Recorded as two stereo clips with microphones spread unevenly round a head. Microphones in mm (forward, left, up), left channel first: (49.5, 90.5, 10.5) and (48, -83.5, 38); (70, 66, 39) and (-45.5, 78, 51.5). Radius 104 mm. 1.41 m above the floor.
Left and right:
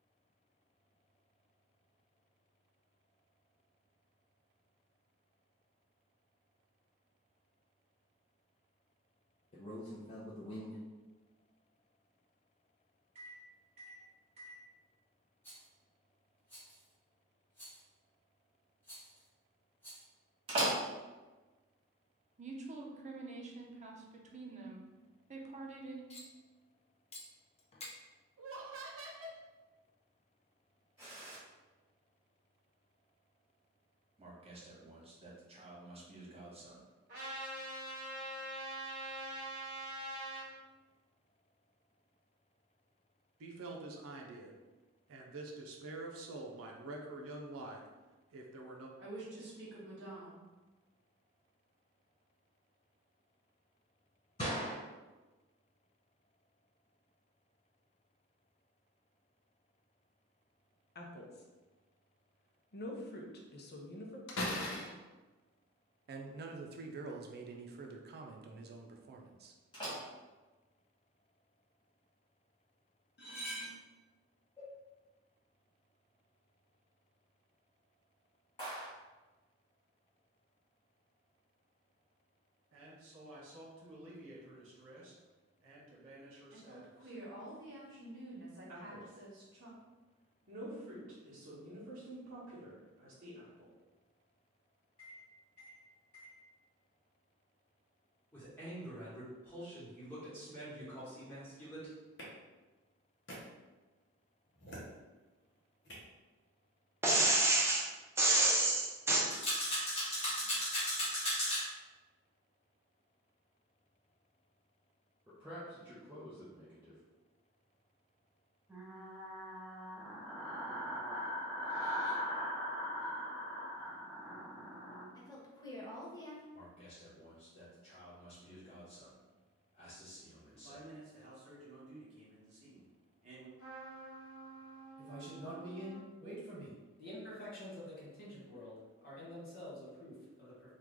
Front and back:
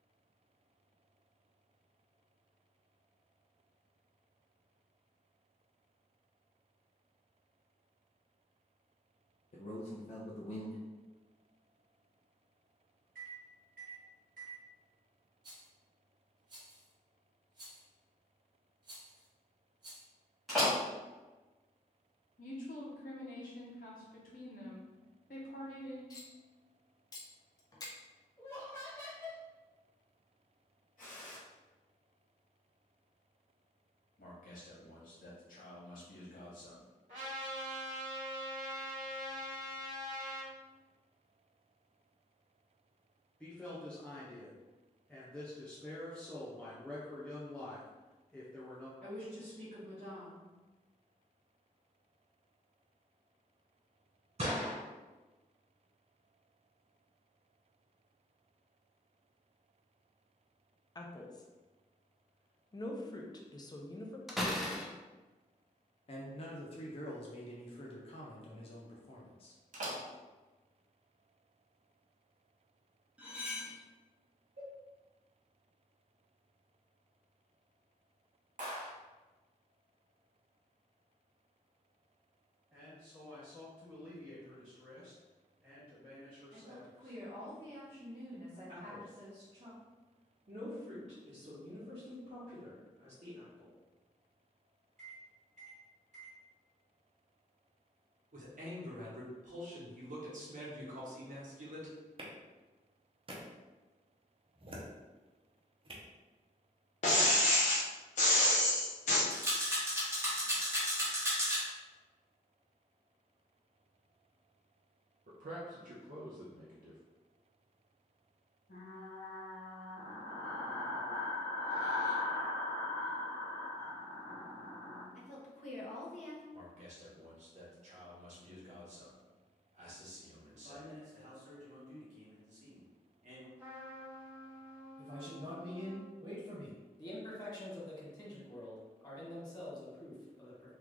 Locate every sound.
9.5 s a man speaking: 30° left, 0.6 m
13.2 s a microwave: 145° right, 0.6 m
15.4 s a rattle: straight behind, 0.9 m
20.5 s a door slam: 105° right, 0.7 m
22.4 s a woman speaking: 40° right, 0.6 m
26.1 s cutlery clinking: 40° left, 0.6 m
28.4 s laughter: 85° right, 0.8 m
31.0 s a gunshot: 30° right, 1.4 m
34.2 s a man speaking: 35° right, 1.0 m
37.1 s a trumpet: 140° right, 1.2 m
43.4 s a man speaking: 90° right, 0.6 m
49.0 s a woman speaking: 130° right, 0.8 m
54.4 s a gunshot: 160° left, 2.0 m
61.0 s a woman speaking: 55° left, 0.7 m
64.3 s a door slam: 90° left, 0.6 m
66.1 s a man speaking: 50° right, 0.6 m
69.7 s a door slam: 160° left, 0.8 m
73.2 s cutlery clinking: 110° left, 0.7 m
74.6 s a cowbell: 170° left, 0.9 m
78.6 s a clap: 160° left, 1.7 m
82.7 s a man speaking: 105° right, 1.1 m
86.5 s a woman speaking: 130° right, 1.0 m
88.7 s a woman speaking: 145° right, 1.1 m
95.0 s a microwave: 160° left, 1.7 m
98.3 s a man speaking: 170° left, 1.3 m
102.2 s a clap: 135° left, 0.7 m
107.0 s breaking glass: 25° right, 0.6 m
109.3 s a rattle: 140° left, 0.9 m
115.3 s a man speaking: 175° right, 0.6 m
118.7 s frying: 10° right, 1.4 m
125.2 s a woman speaking: 20° left, 1.2 m
126.5 s a man speaking: 155° left, 1.2 m
130.5 s a man speaking: 150° right, 1.1 m
133.6 s a trumpet: 100° left, 1.1 m
135.0 s a man speaking: 130° right, 1.5 m
137.0 s a man speaking: 50° left, 1.5 m